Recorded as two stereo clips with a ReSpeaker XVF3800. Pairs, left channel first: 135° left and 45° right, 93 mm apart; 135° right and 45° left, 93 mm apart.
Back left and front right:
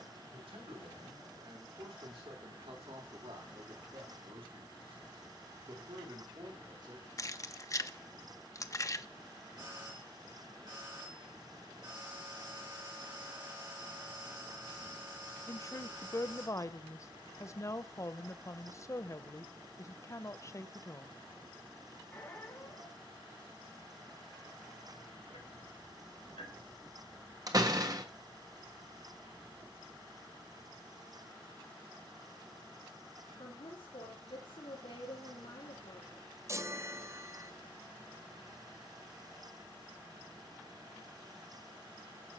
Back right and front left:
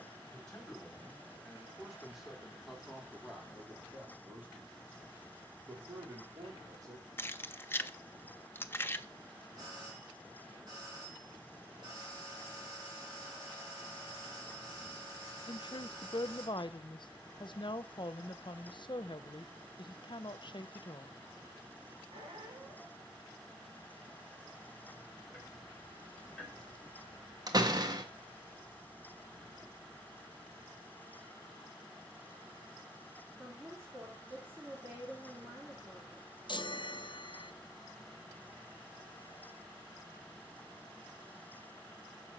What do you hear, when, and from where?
0.3 s a man speaking: 55° right, 5 m; by 7.1 s 5° right, 4.5 m
7.2 s keys jangling: 170° left, 0.6 m
9.6 s a doorbell: 5° right, 7 m
15.5 s a woman speaking: 170° right, 0.8 m
22.1 s a squeak: 65° left, 3.5 m
25.3 s ticking: 130° left, 3 m
27.5 s a door slam: straight ahead, 1.5 m
33.4 s a woman speaking: 105° left, 3.5 m
36.5 s a chime: 105° right, 0.5 m